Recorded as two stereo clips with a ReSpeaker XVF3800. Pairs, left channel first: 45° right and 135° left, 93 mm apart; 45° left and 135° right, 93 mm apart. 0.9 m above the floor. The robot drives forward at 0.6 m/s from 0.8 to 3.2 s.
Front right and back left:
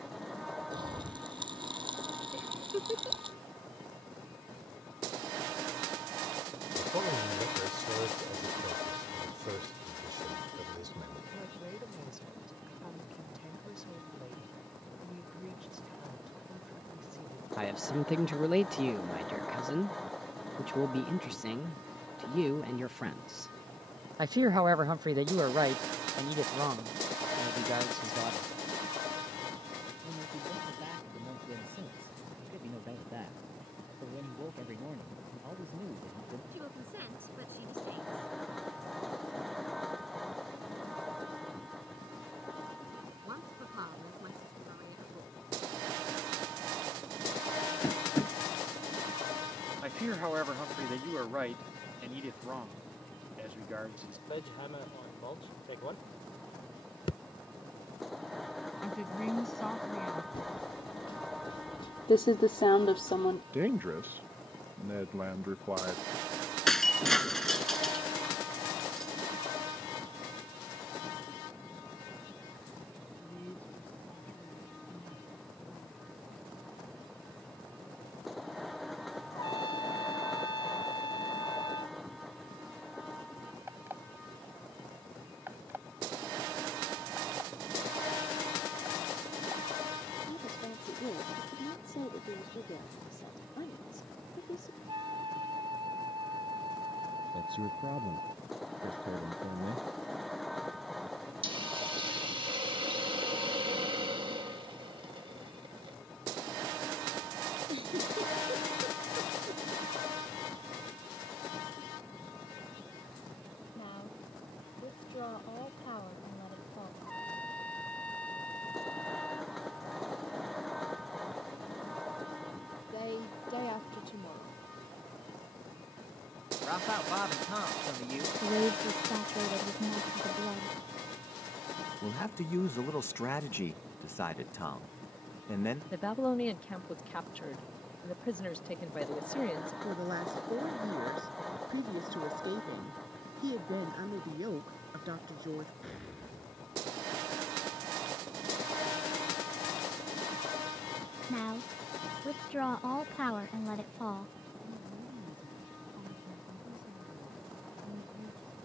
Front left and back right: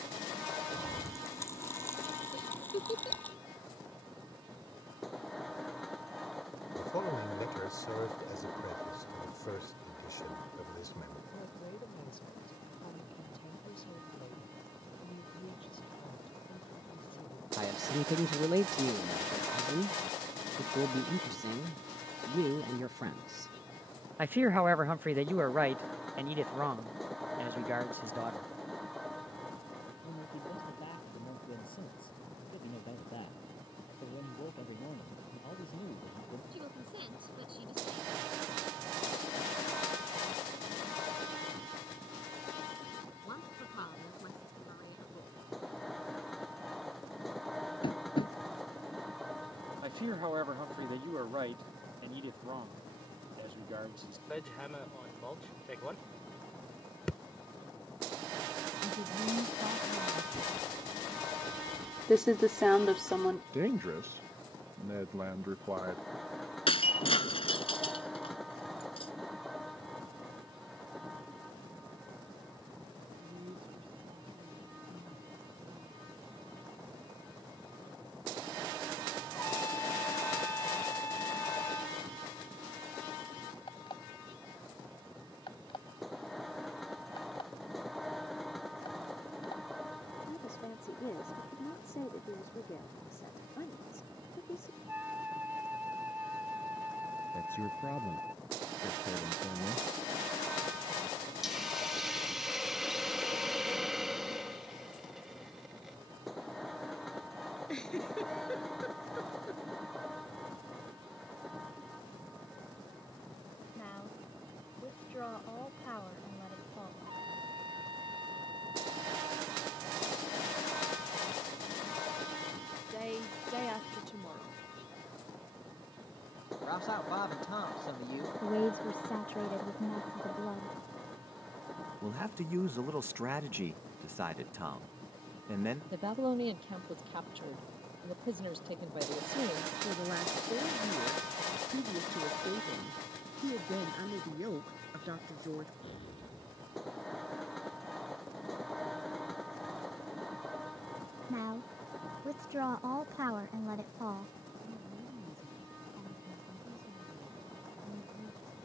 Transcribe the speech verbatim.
Following letter served as a preface to the first edition of this memoir. Great amazement and contemplative I have something to relate to you, my dear cousin, which will be interesting to you and your friends. I fear, however, Humphrey, that you are right and Edith wrong as regards his daughter. When we could get her back to the month in since, there'd be no doubt of that. The one woke every morning. He always knew that he could. She will consent, but she just. Once for Parliament, my sister Maria of Wolf. I fear, however, Humphrey, that you are right and Edith wrong as regards his sledgehammer on mulch. Take one. This is the sound of someone. Dangerous, Ned Land replied. That's your problem, Chris told him firmly. Now, withdraw all power and let it fall. Day, day after tomorrow. Rough out Bob and Tom, some of you. The waves were saturated with meth of the blood. We'll have to use a little strategy, decided Tom. And then... The Babylonian camp was captured, and the prisoners taken by the Assyrians. For the last four years, previous to escaping, he had been under the yoke of Doctor George. Now, withdraw all power and let it fall.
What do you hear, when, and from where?
0.7 s a pop: 100° left; by 3.3 s 120° left
2.3 s a giggle: 60° left; by 3.2 s 65° left
6.8 s a man speaking: 95° left
11.3 s a woman speaking: 50° left
17.6 s a man speaking: 140° right
24.2 s a man speaking: 160° left
30.0 s a man speaking: 70° left
36.5 s a woman speaking: 160° right
43.2 s a woman speaking: 90° left
47.8 s tapping: 20° left
49.8 s a man speaking: 150° right
54.3 s hammering: 35° right
58.8 s a woman speaking: 130° right
60.3 s typing on a keyboard: 50° right
63.5 s a man speaking: 175° right
66.7 s breaking glass: 40° left
73.2 s a woman speaking: 120° right
79.3 s a trumpet: 15° right
83.7 s an alarm clock: 70° left
90.3 s a woman speaking: 10° right
94.9 s a flute: 155° left
97.3 s a man speaking: 110° left
101.4 s a hiss: 140° left
107.7 s a giggle: 130° left
113.8 s a woman speaking: 30° right
117.0 s a trumpet: 120° right
122.9 s a woman speaking: 50° right
126.6 s a man speaking: 50° left
128.4 s a woman speaking: 95° left
132.0 s a man speaking: 90° right
135.9 s a woman speaking: 120° right
139.8 s a woman speaking: 175° left
145.8 s an explosion: 45° left
151.3 s a woman speaking: 115° right
154.6 s a woman speaking: 165° left